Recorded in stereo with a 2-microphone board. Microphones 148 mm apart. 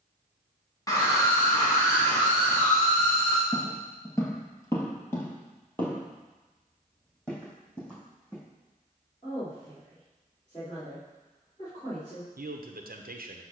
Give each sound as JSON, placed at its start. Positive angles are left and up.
{"t": 0.9, "sound": "a scream", "side_deg": 25, "distance_m": 1.9}
{"t": 3.5, "sound": "footsteps", "side_deg": 25, "distance_m": 1.6}
{"t": 9.2, "sound": "a woman speaking", "side_deg": 30, "distance_m": 3.0}
{"t": 12.4, "sound": "a man speaking", "side_deg": -80, "distance_m": 0.7}